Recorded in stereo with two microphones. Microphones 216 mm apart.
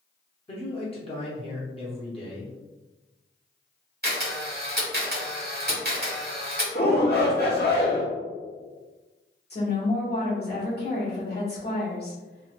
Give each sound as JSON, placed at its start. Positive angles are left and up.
{"t": 0.5, "sound": "a man speaking", "side_deg": 25, "distance_m": 1.1}
{"t": 4.0, "sound": "a camera shutter", "side_deg": -50, "distance_m": 1.8}
{"t": 6.8, "sound": "a shout", "side_deg": 50, "distance_m": 1.1}
{"t": 9.5, "sound": "a woman speaking", "side_deg": 50, "distance_m": 1.4}